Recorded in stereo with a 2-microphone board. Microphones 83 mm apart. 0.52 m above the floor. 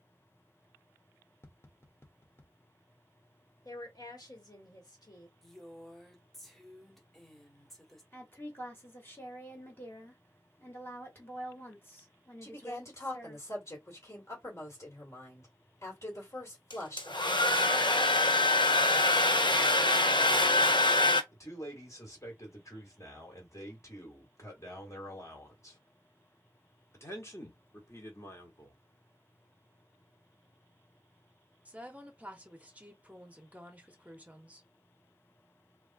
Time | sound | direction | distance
1.4 | tapping | 30° left (ahead or behind) | 0.5 m
3.6 | a woman speaking | 55° left (ahead or behind) | 1.6 m
5.4 | a woman speaking | 5° left (ahead or behind) | 1.2 m
8.1 | a woman speaking | 30° left (ahead or behind) | 1.5 m
12.4 | a woman speaking | 40° left (ahead or behind) | 1.6 m
16.7 | a hair dryer | 80° left | 0.6 m
21.3 | a man speaking | 40° left (ahead or behind) | 1.7 m
26.9 | a man speaking | 35° left (ahead or behind) | 1.3 m
31.6 | a woman speaking | 20° right (ahead or behind) | 0.8 m